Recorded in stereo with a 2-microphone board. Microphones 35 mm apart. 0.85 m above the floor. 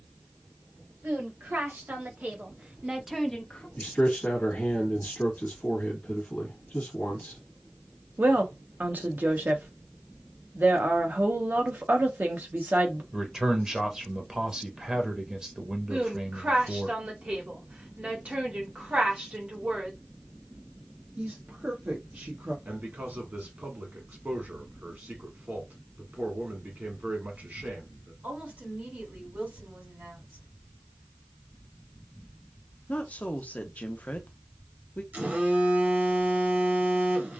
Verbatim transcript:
Spoon crashed on the table, and I turned and... Cr- she stretched out her hand and stroked his forehead pitifully, just once. Well, answered Joseph, there are a whole lot of other things beside... Return shots from the posse pattered against the window Spoon frame. Spoon crashed on the table, and I turned and crashed into words. He's perfect, she cried. And because of this public exposure of her secret fault, the poor woman became very much ashamed. Almost immediately, Wilson was announced. Not so, said Jimfred. We...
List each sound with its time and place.
1.0 s a woman speaking: 70° right (ahead or behind), 1.7 m; by 3.7 s 35° left (ahead or behind), 0.6 m
3.8 s a man speaking: 45° left (ahead or behind), 1.2 m
8.2 s a woman speaking: 65° right (ahead or behind), 0.9 m
13.1 s a man speaking: 20° right (ahead or behind), 0.8 m
15.9 s a woman speaking: 40° right (ahead or behind), 1.6 m
21.2 s a woman speaking: 60° right (ahead or behind), 0.9 m
22.6 s a man speaking: 55° right (ahead or behind), 1.7 m
28.2 s a woman speaking: 55° right (ahead or behind), 2 m
32.9 s a woman speaking: 45° left (ahead or behind), 0.7 m
35.1 s a phone buzzing: 50° right (ahead or behind), 0.9 m